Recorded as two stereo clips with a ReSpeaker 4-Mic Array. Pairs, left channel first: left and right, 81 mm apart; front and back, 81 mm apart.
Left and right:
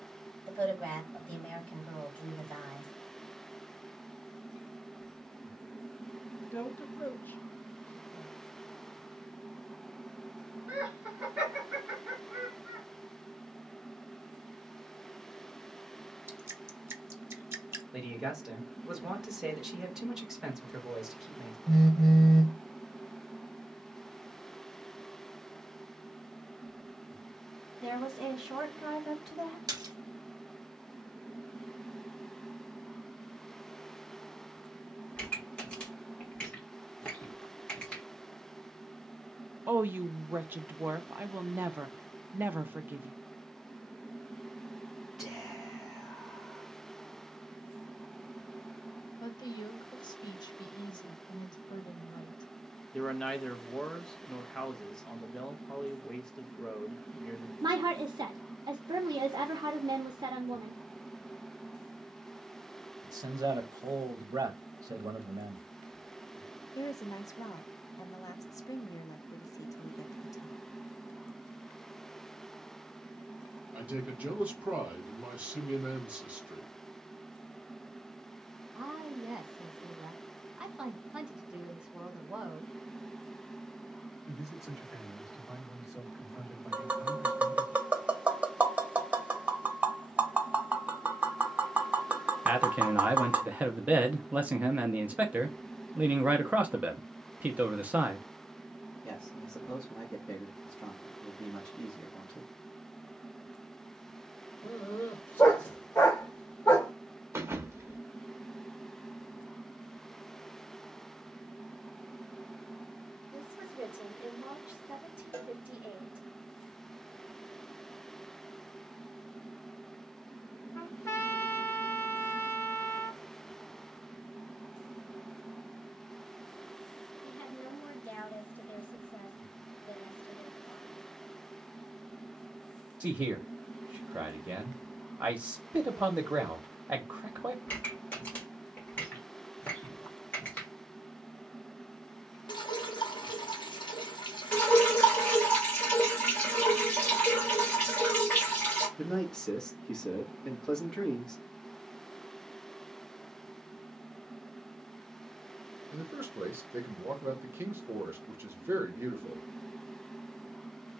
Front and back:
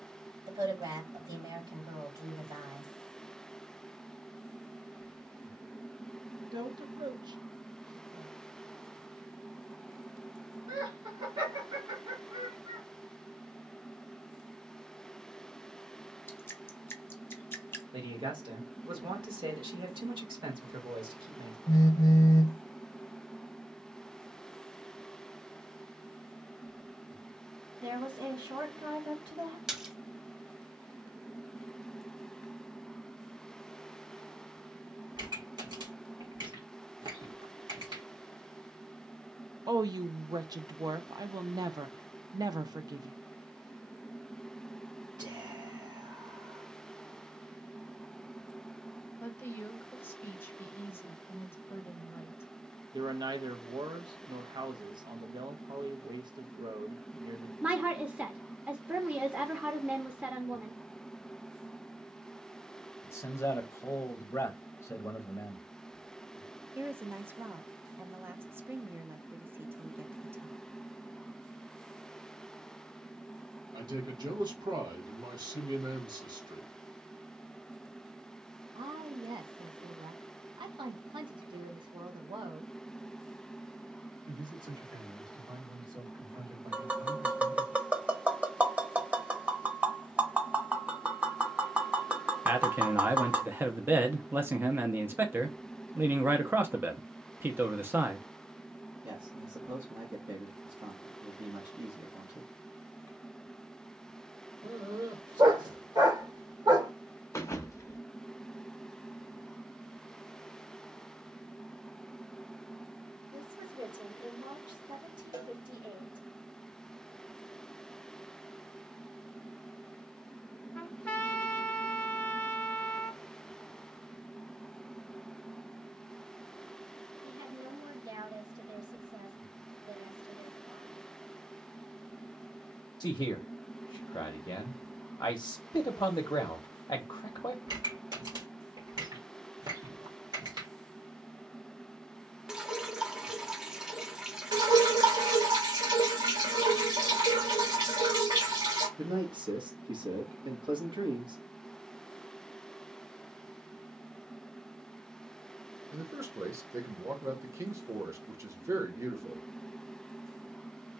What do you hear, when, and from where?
0.5 s a woman speaking: 160° left, 2.5 m
6.5 s a woman speaking: 155° left, 0.5 m
10.7 s laughter: 165° right, 2.5 m
16.3 s dripping: 50° right, 0.7 m
17.9 s a man speaking: 175° right, 1.7 m
21.7 s a phone buzzing: 5° left, 0.7 m
27.8 s a woman speaking: 175° right, 1.3 m
29.7 s a splash: 100° right, 0.9 m
35.1 s a pop: 165° left, 1.8 m
39.7 s a woman speaking: 155° right, 0.6 m
45.2 s whispering: straight behind, 1.3 m
49.2 s a woman speaking: 65° left, 0.9 m
52.9 s a man speaking: 170° left, 0.8 m
57.6 s a woman speaking: 110° right, 0.6 m
63.0 s a man speaking: 55° right, 0.8 m
66.8 s a woman speaking: 120° left, 0.6 m
73.7 s a man speaking: 160° right, 1.5 m
78.8 s a woman speaking: 170° right, 0.6 m
84.3 s a man speaking: straight behind, 2.5 m
86.7 s tapping: 135° right, 0.8 m
92.5 s a man speaking: 145° right, 0.6 m
99.0 s a man speaking: 160° left, 1.1 m
104.6 s a dog barking: 155° left, 1.5 m
107.3 s a thud: 40° right, 0.6 m
113.3 s a woman speaking: 165° right, 2 m
115.3 s a cowbell: 150° left, 1.5 m
120.8 s a trumpet: 65° left, 0.8 m
127.2 s a woman speaking: 155° left, 1.3 m
133.0 s a man speaking: 35° right, 0.7 m
137.7 s a pop: 155° left, 1.6 m
142.5 s dripping: 100° left, 0.7 m
144.5 s dripping: 160° left, 2.5 m
149.0 s a man speaking: 170° left, 1.2 m
155.9 s a man speaking: 140° right, 0.9 m